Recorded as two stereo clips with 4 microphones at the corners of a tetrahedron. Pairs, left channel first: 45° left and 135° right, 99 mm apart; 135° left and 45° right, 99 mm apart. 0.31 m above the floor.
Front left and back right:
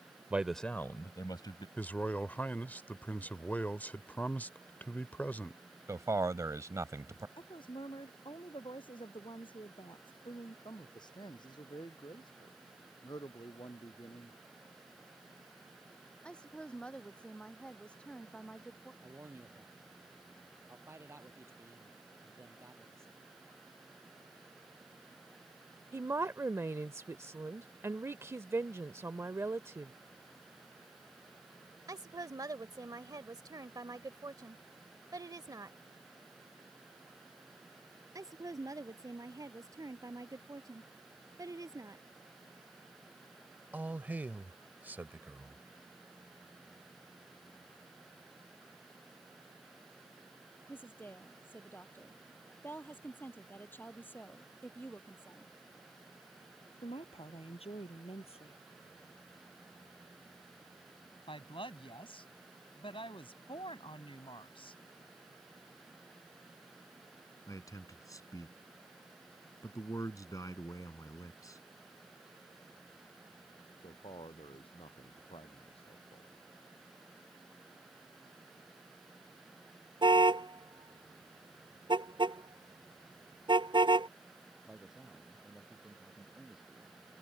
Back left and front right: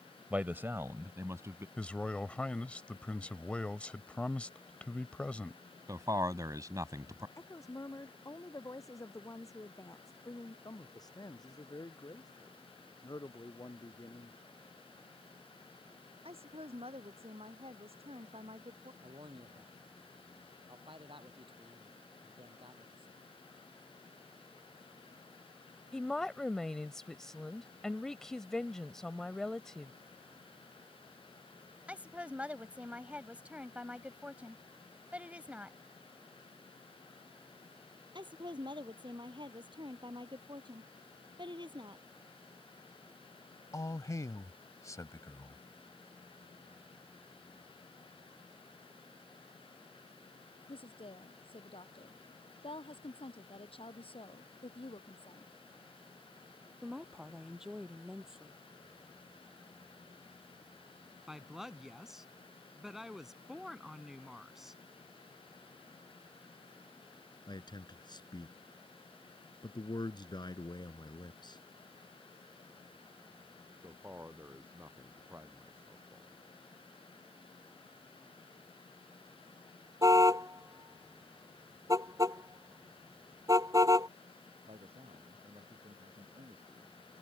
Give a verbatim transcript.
By the sound, they must have... His Royal Highness, the Prince of Wales, had promised to be present. So far, there is nothing to... Echoes murmured, only the voices of the ones who advanced, bringing... Some of the stanzas are very graceful, notably one beginning... I suppose Mother would say my head was turned by my good fortune. I warn you of that. I'll fight it out with you to the end, and then God will see. He might remain in Switzerland and wreak his vengeance on my relative. I suppose Mother would say my head was turned by my good fortune, but it is not. I suppose Mother would say my head was turned by my good fortune, but it is not. All hail, said the girl. Missus Dale, said the doctor, Belle has consented that it shall be so, if you will consent. For my part, I enjoy it immensely. By blood, yes, but I was born on New Mars. I attempted to speak, but the words died away on my lips. So far, there is nothing to pride myself on. By the sound, I must have been talking earnestly.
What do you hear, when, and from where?
0.3 s a man speaking: 90° right; by 1.7 s 10° left
1.8 s a man speaking: 80° left
5.9 s a man speaking: 85° right
7.4 s a woman speaking: 80° left
10.7 s a man speaking: 85° left
16.2 s a woman speaking: 35° right
19.0 s a man speaking: 75° right
25.9 s a woman speaking: 145° right
31.9 s a woman speaking: 115° right
38.1 s a woman speaking: 80° right
43.7 s a man speaking: 165° left
50.7 s a woman speaking: 115° left
56.8 s a woman speaking: 40° left
61.3 s a woman speaking: 40° left
67.5 s a man speaking: 95° left
73.8 s a man speaking: 25° left
80.0 s a car horn: 100° right
84.7 s a man speaking: 50° right